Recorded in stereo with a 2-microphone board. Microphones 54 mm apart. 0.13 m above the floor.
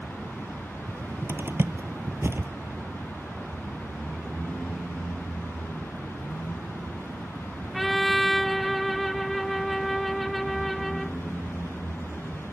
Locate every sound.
0.9 s a cupboard door: 50° right (ahead or behind)
7.7 s a trumpet: centre (ahead or behind)